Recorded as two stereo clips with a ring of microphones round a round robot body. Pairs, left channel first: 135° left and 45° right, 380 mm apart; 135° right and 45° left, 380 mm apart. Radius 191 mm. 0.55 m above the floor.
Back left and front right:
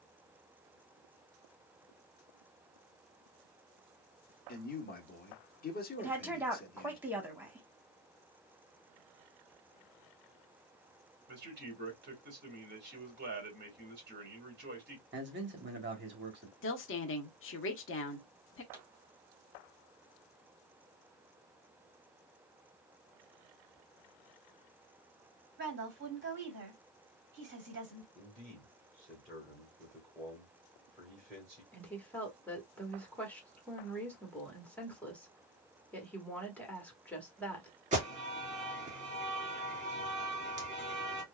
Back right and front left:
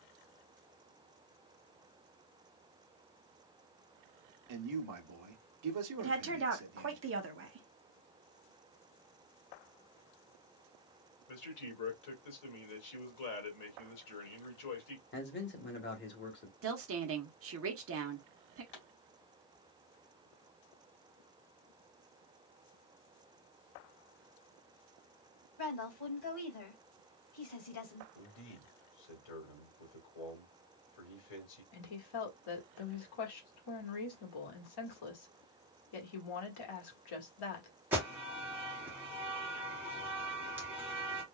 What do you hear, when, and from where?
4.5 s a man speaking: 75° left, 1.0 m
6.0 s a woman speaking: 35° left, 1.3 m
11.3 s a man speaking: 105° right, 2.5 m
15.1 s a man speaking: 90° right, 1.4 m
16.6 s a woman speaking: 85° left, 0.9 m
18.7 s a pop: 130° right, 1.8 m
25.6 s a woman speaking: 105° right, 3 m
28.1 s a man speaking: 135° right, 2 m
31.7 s a woman speaking: 140° right, 1.7 m
37.9 s an alarm: 30° right, 1.6 m